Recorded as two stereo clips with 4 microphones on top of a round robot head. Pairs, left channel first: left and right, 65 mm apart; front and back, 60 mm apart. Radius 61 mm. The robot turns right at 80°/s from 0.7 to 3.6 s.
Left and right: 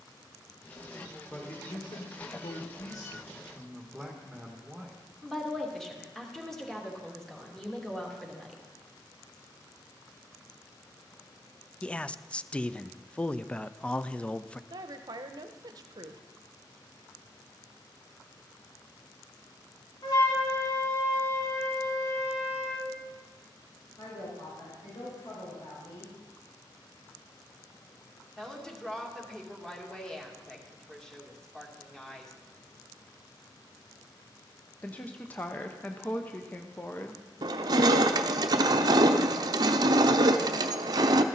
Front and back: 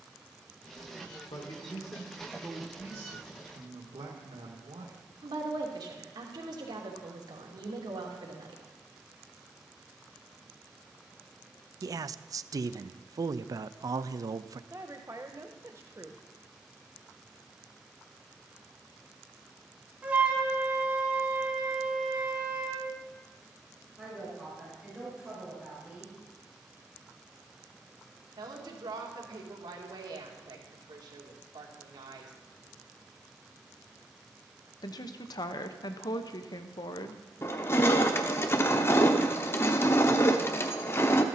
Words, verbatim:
But it doesn't go easy on a black man. Why? By the way, Fisher, after Mister Gathercold is gone, you may go out for the night. He asked Stephen fully about all his old friends. That required no such proof. I will, Papa, and don't trouble about me. Tell him to draw off the paper right away, Anne, begged Patricia with sparkling eyes. Interest retired, and poetry came forward.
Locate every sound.
1.3 s a man speaking: straight ahead, 1.8 m; by 5.0 s 175° right, 1.8 m
5.2 s a woman speaking: 175° left, 2.5 m
11.8 s a man speaking: 165° left, 0.6 m
14.7 s a woman speaking: 115° right, 0.9 m
20.0 s a flute: 115° left, 3 m
24.0 s a woman speaking: 100° left, 6.5 m
28.4 s a woman speaking: 175° left, 2.5 m
34.8 s a woman speaking: 20° left, 0.9 m
37.4 s crushing: 55° right, 0.7 m